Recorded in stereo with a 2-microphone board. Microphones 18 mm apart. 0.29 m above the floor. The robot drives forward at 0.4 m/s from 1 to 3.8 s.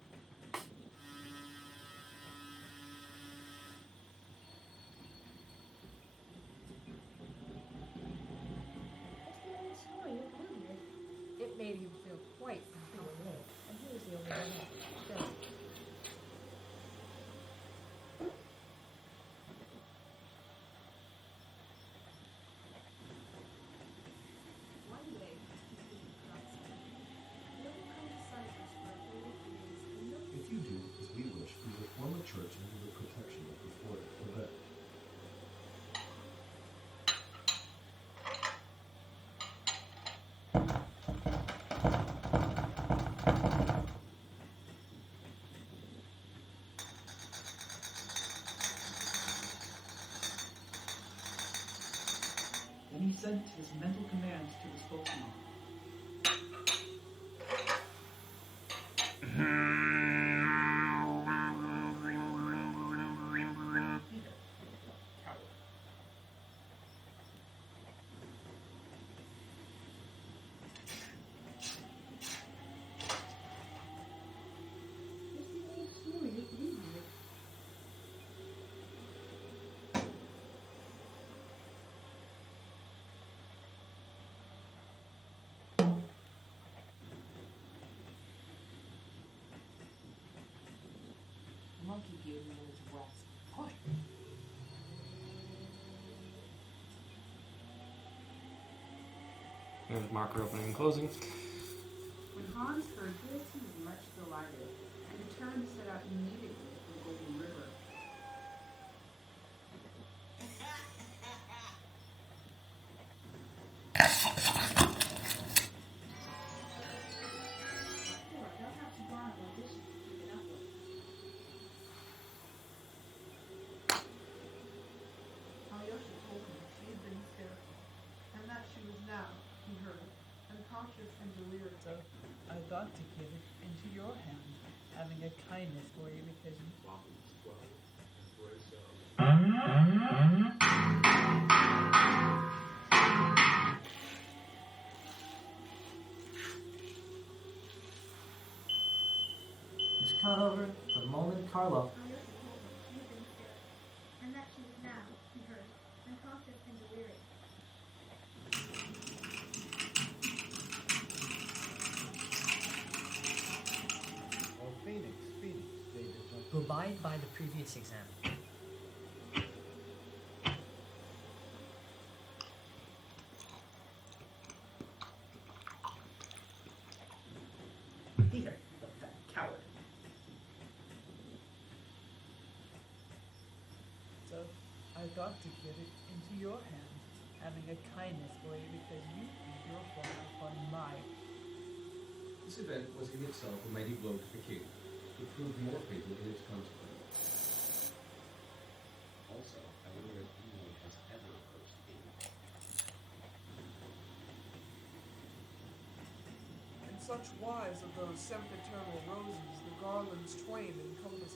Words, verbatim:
It made him feel quite uncomfortable, and he was the only one that felt it. One day, no one come to Cyprus for a hundred years, and no. If you do as we wish, we will form a church under the protection of the fort of Quebec. Then he sent his mental commands to the spokesman. Monkey gave me his west. Push. There's marker opening and closing. When Hans heard this, he was much delighted and determined to set out immediately for the Golden River. She was now, he heard, unconscious and delirious. So I got to give it into your hand, having a kindness for you because you Just cut over the moment Carlo. And that she was now, he heard, unconscious and delirious. Phoenix, Phoenix, David. Who abide by the previous exam. Peter, the fat coward. So I got to give it into your hands, having a kindness for you because you and your father upon my. This event was in itself a mighty blow to the king. It proved more fatal in its consequence. Also, I wonder if anyone has ever approached the king. And such wise of those sempiternal roses, the garlands twain encompass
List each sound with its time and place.
0.5 s a snare drum: 10° right (ahead or behind), 0.6 m
4.9 s cutlery clinking: 40° left (ahead or behind), 3.5 m
9.3 s a woman speaking: 45° left (ahead or behind), 1.6 m
11.4 s a woman speaking: 10° left (ahead or behind), 0.9 m
12.9 s a woman speaking: 5° left (ahead or behind), 1.0 m
14.2 s chewing: 80° left, 3.5 m
18.2 s a whoosh: 25° right (ahead or behind), 1.6 m
24.8 s a woman speaking: 15° right (ahead or behind), 3 m
30.3 s a man speaking: 30° left (ahead or behind), 3 m
35.9 s dishes clattering: 40° left (ahead or behind), 1.3 m
40.5 s a rattle: 45° right (ahead or behind), 1.2 m
46.8 s a rattle: 5° right (ahead or behind), 2 m
52.9 s a man speaking: 60° right (ahead or behind), 3.5 m
55.0 s dishes clattering: 15° left (ahead or behind), 3.5 m
59.2 s singing: 60° right (ahead or behind), 0.6 m
64.1 s a man speaking: 15° left (ahead or behind), 2 m
70.8 s tearing paper: 35° left (ahead or behind), 4.5 m
75.3 s a woman speaking: 75° right (ahead or behind), 6 m
79.9 s a thud: 40° right (ahead or behind), 5 m
85.8 s a snare drum: 20° right (ahead or behind), 0.8 m
91.8 s a woman speaking: 10° right (ahead or behind), 2 m
93.8 s a microwave: 55° right (ahead or behind), 3.5 m
99.9 s writing: 15° left (ahead or behind), 0.8 m
102.3 s a woman speaking: 35° left (ahead or behind), 2.5 m
107.9 s a cat meowing: 10° left (ahead or behind), 2 m
110.4 s laughter: 5° left (ahead or behind), 2.5 m
114.0 s chewing: 20° right (ahead or behind), 0.6 m
116.1 s a chime: 45° right (ahead or behind), 5 m
118.3 s a woman speaking: 75° right (ahead or behind), 5 m
123.9 s breaking glass: 15° left (ahead or behind), 2.5 m
125.7 s a woman speaking: 45° left (ahead or behind), 2 m
131.8 s a woman speaking: 30° left (ahead or behind), 1.1 m
136.8 s a man speaking: 75° left (ahead or behind), 5 m
139.2 s an alarm: 15° right (ahead or behind), 1.2 m
140.6 s hammering: 60° right (ahead or behind), 2 m
143.8 s crushing: 50° left (ahead or behind), 3 m
148.7 s a fire alarm: 65° right (ahead or behind), 5.5 m
150.0 s a man speaking: 30° left (ahead or behind), 2 m
151.9 s a woman speaking: 70° left (ahead or behind), 3.5 m
158.5 s typing on a keyboard: 25° right (ahead or behind), 3 m
164.6 s a man speaking: 30° right (ahead or behind), 1.2 m
166.5 s a man speaking: 15° right (ahead or behind), 1.0 m
168.2 s a whoosh: 40° left (ahead or behind), 1.0 m
172.4 s chewing: 45° right (ahead or behind), 1.2 m
178.3 s a man speaking: 20° left (ahead or behind), 3 m
184.3 s a woman speaking: 25° right (ahead or behind), 0.9 m
190.0 s a gunshot: 15° right (ahead or behind), 2.5 m
192.4 s a man speaking: 25° right (ahead or behind), 4.5 m
197.1 s a hiss: 50° left (ahead or behind), 0.6 m
199.3 s a man speaking: 65° right (ahead or behind), 5.5 m
202.2 s a camera shutter: 25° left (ahead or behind), 1.2 m
206.9 s a woman speaking: 20° right (ahead or behind), 1.0 m